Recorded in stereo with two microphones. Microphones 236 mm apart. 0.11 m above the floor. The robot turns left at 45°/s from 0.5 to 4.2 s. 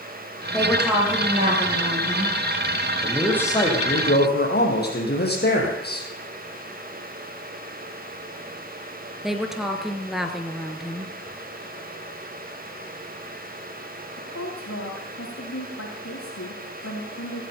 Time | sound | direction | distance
0.5 | a woman speaking | 10° left | 9 m
3.0 | a man speaking | 175° right | 4 m
9.2 | a woman speaking | centre (ahead or behind) | 1.5 m
14.2 | a woman speaking | 75° left (ahead or behind) | 7.5 m